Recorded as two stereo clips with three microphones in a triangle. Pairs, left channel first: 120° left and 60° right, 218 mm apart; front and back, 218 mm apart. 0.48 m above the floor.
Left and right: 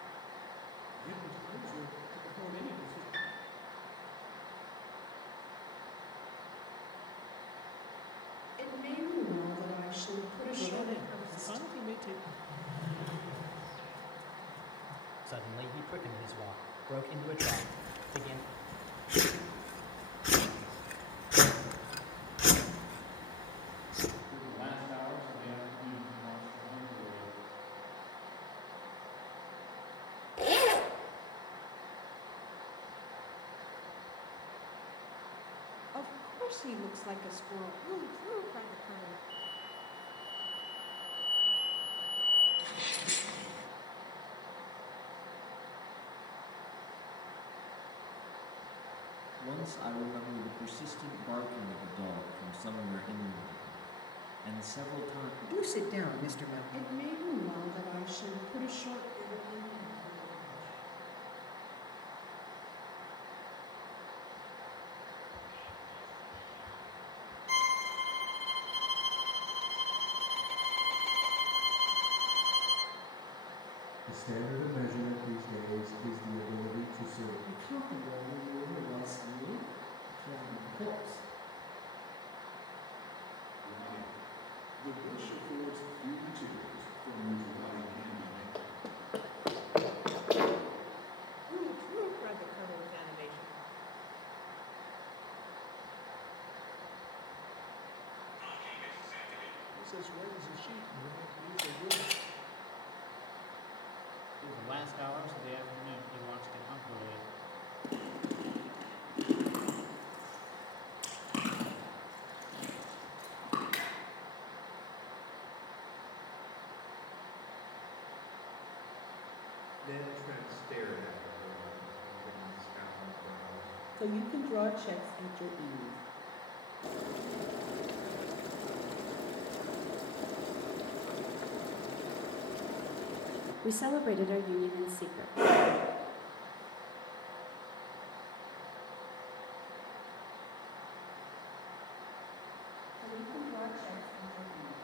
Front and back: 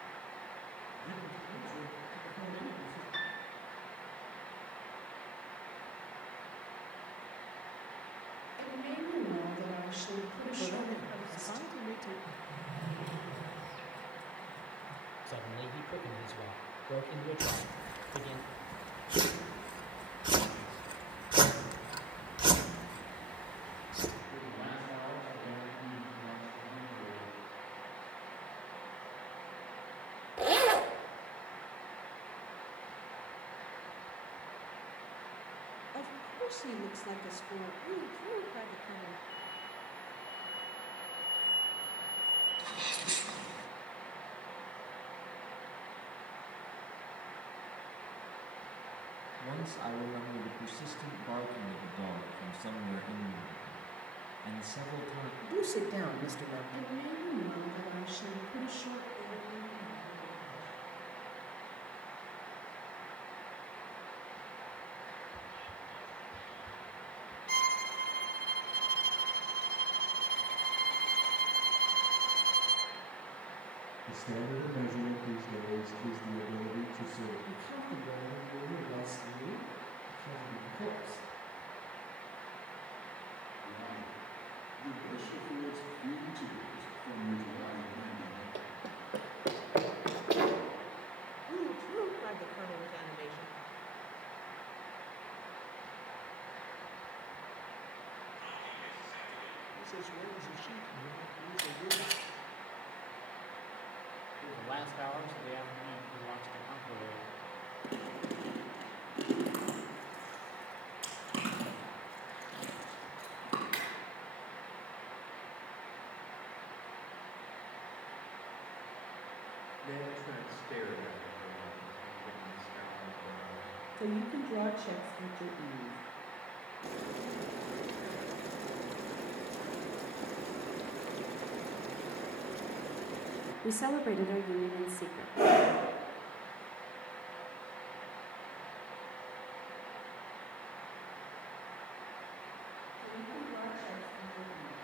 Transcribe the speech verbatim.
It may be well that I should put a short post. Suddenly he quickened his walk, broke into a trot, began... Of course he looks like a squirrel. Ooh, ooh, cried the colonel. Once I remember the persistent barking of a dog from somewhere inward, and several times... Do sit down, Mister Martin. It may be well that I should put a short... The standard of measurement these days is the ability to serve the coffee garden more or less new coffee cups. The bishop was fugitives from New Ooh, true, cried the colonel with animation. It's as red as a sheet, and you have to use a word. Through the last hours of the afternoon, he watched the conqueror. Ned Trent stared at her for a moment and didn't sound for a moment. So you can draw checks at your ease. We celebrated our union in secret.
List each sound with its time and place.
1.0 s a man speaking: 170° right, 6.5 m
3.1 s a piano: 160° left, 3.5 m
8.6 s a woman speaking: 160° left, 2.5 m
10.6 s a man speaking: 55° right, 1.0 m
12.3 s a sliding door: 130° left, 4.5 m
15.3 s a man speaking: 10° left, 1.3 m
17.4 s a whoosh: 115° left, 0.7 m
24.3 s a man speaking: 155° right, 3.5 m
30.4 s a zipper: 100° left, 0.9 m
35.9 s a woman speaking: 20° left, 1.0 m
37.8 s a woman speaking: 175° right, 0.9 m
39.3 s an explosion: 165° left, 3 m
42.6 s a sneeze: 115° left, 1.6 m
49.4 s a man speaking: 115° right, 2 m
55.4 s a man speaking: 110° left, 1.3 m
56.7 s a woman speaking: 170° right, 2.5 m
59.2 s a woman speaking: 170° left, 6 m
65.3 s whispering: 70° left, 0.9 m
67.5 s a violin: straight ahead, 0.7 m
74.1 s a man speaking: 125° left, 3 m
77.5 s a man speaking: 130° right, 6 m
83.6 s a man speaking: straight behind, 6.5 m
88.5 s running footsteps: 155° right, 0.9 m; by 90.6 s 145° right, 3 m
91.5 s a woman speaking: 95° right, 1.1 m
98.4 s whispering: 150° right, 6.5 m
99.7 s a man speaking: 15° right, 1.1 m
101.6 s a camera shutter: straight behind, 1.7 m
104.4 s a man speaking: 75° right, 1.3 m
107.8 s chewing: 160° right, 3 m
113.7 s a clap: 135° right, 5.5 m
119.8 s a man speaking: 165° left, 5.5 m
124.0 s a woman speaking: 155° left, 1.2 m
126.8 s boiling: 155° left, 0.9 m
133.6 s a woman speaking: 65° right, 0.9 m
135.4 s a scream: 150° right, 1.8 m
143.0 s a woman speaking: 150° right, 3 m